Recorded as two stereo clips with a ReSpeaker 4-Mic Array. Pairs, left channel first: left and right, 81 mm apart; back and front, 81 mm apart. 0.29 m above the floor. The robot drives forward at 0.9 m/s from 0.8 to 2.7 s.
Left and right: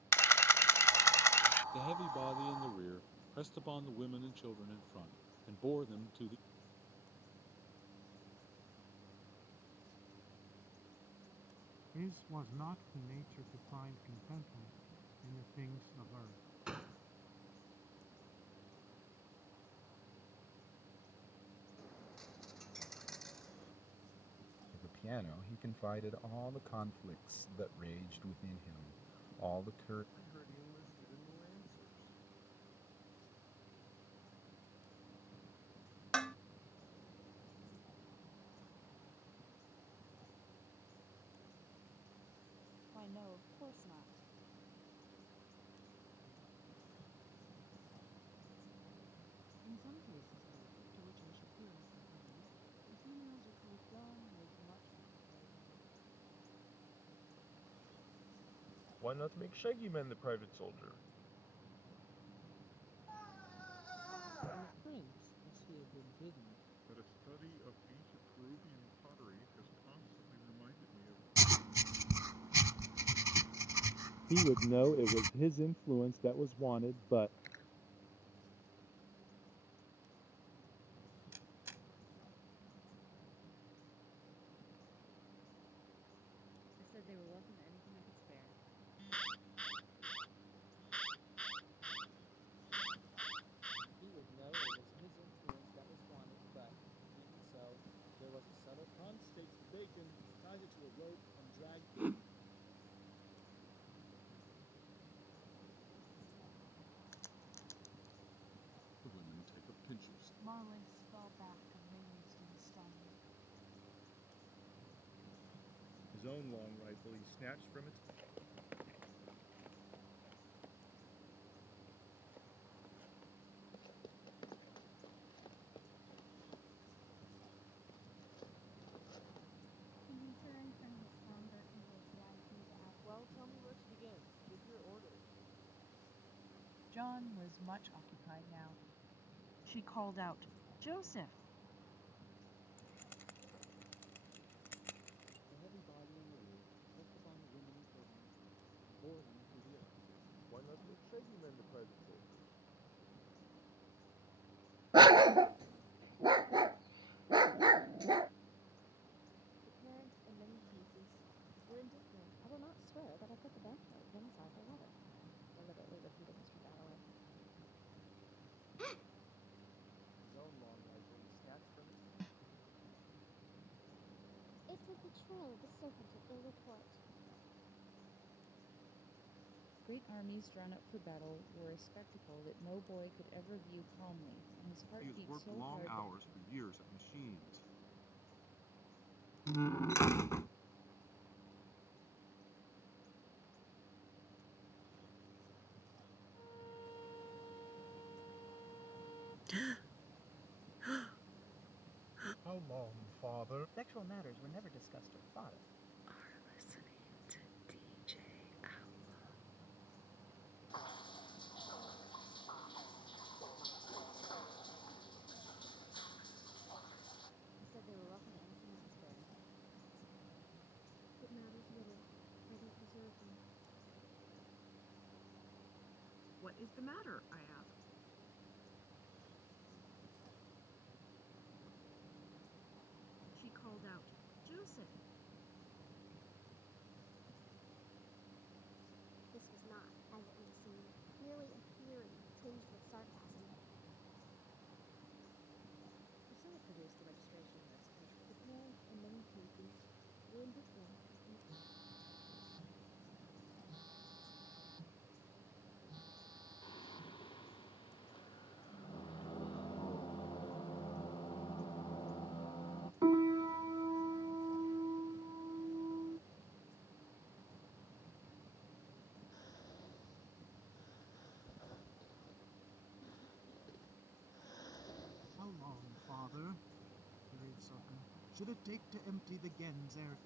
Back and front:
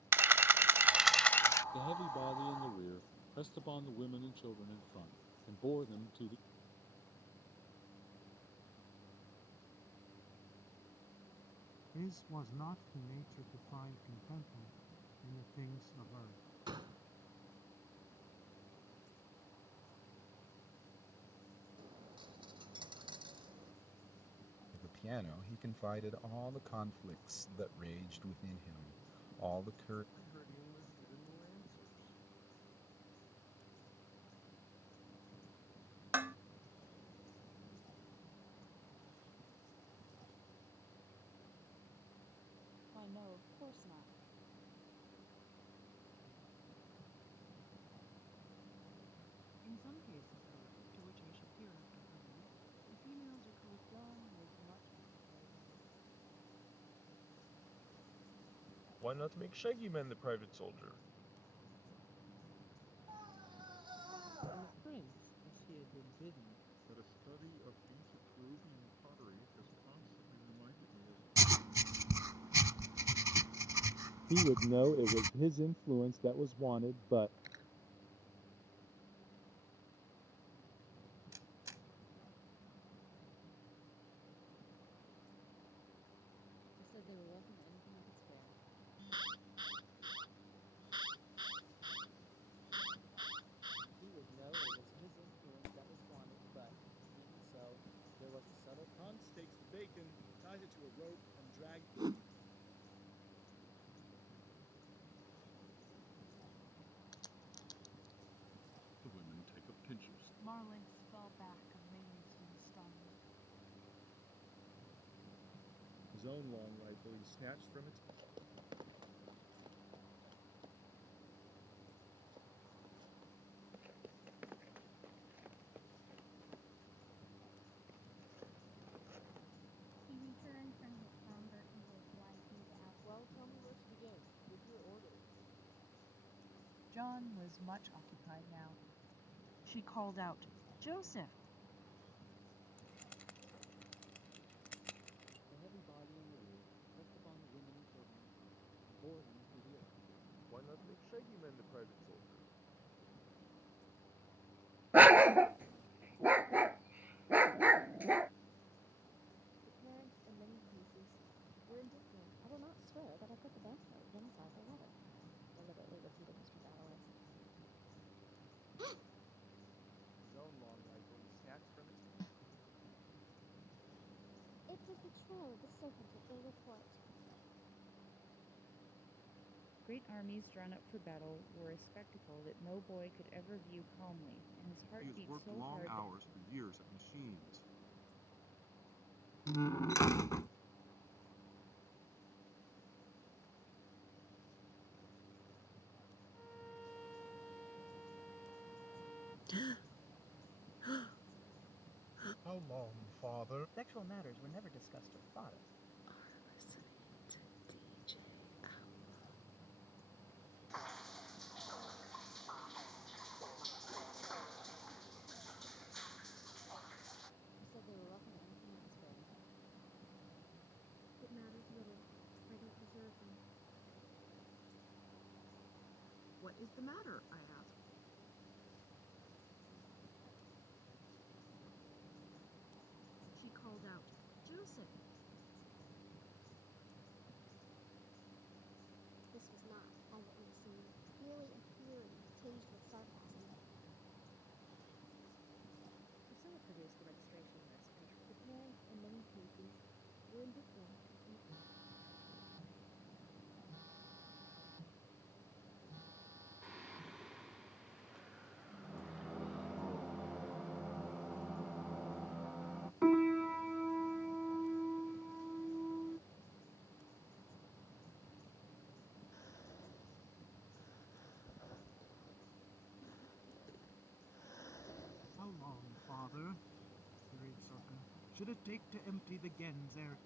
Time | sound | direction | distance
0.1 | a camera shutter | 45° left | ?
1.7 | a man speaking | straight behind | ?
11.9 | a man speaking | 155° right | ?
16.7 | a gunshot | 10° right | ?
21.8 | a dropped coin | 5° left | ?
24.7 | a man speaking | 80° left | ?
30.1 | a man speaking | 140° left | ?
36.1 | dishes clattering | 20° left | ?
42.9 | a woman speaking | 30° right | ?
49.6 | a woman speaking | 105° right | ?
53.9 | a woman speaking | 45° left | ?
59.0 | a man speaking | 95° left | ?
63.1 | a scream | 15° left | ?
64.5 | a woman speaking | 110° left | ?
66.9 | a man speaking | 20° right | ?
71.4 | writing | 45° right | ?
74.3 | a man speaking | 30° left | ?
77.4 | cutlery clinking | 40° left | ?
81.3 | a camera shutter | 40° right | ?
86.8 | a woman speaking | 160° right | ?
89.0 | an alarm | 15° left | ?
94.0 | a man speaking | 50° right | ?
99.0 | a man speaking | 85° left | ?
102.0 | a whoosh | 25° right | ?
107.1 | a crack | 145° left | ?
109.0 | a man speaking | 115° left | ?
110.4 | a woman speaking | 110° right | ?
116.1 | a man speaking | 20° left | ?
118.1 | footsteps | 20° right | ?
123.7 | footsteps | 70° left | ?
130.1 | a woman speaking | 65° left | ?
133.0 | a woman speaking | 175° left | ?
136.9 | a woman speaking | 40° right | ?
139.7 | a woman speaking | 135° left | ?
142.8 | keys jangling | 120° left | ?
145.5 | a man speaking | 100° left | ?
150.5 | a man speaking | 95° left | ?
154.9 | a dog barking | 70° right | ?
159.7 | a woman speaking | 45° right | ?
162.4 | a woman speaking | 40° left | ?
168.8 | a gasp | 10° left | ?
170.2 | a man speaking | 100° left | ?
172.2 | a snare drum | straight behind | ?
174.7 | a woman speaking | 130° left | ?
179.9 | a woman speaking | 115° left | ?
185.0 | a man speaking | 40° left | ?
189.5 | a door slam | 135° left | ?
196.3 | a violin | 100° left | ?
199.5 | a gasp | 175° right | ?
202.4 | a man speaking | 85° right | ?
203.8 | a man speaking | 135° left | ?
206.1 | whispering | 170° right | ?
210.7 | dripping | 95° left | ?
217.6 | a woman speaking | 160° right | ?
221.2 | a woman speaking | 60° left | ?
226.4 | a woman speaking | 155° left | ?
233.3 | a woman speaking | 145° left | ?
239.3 | a woman speaking | 15° left | ?
246.3 | a woman speaking | 55° right | ?
248.3 | a woman speaking | 100° left | ?
251.5 | a phone buzzing | 55° right | ?
256.6 | singing | 85° left | ?
263.0 | a piano | 85° right | ?
269.3 | whispering | 130° left | ?
275.4 | a man speaking | 120° right | ?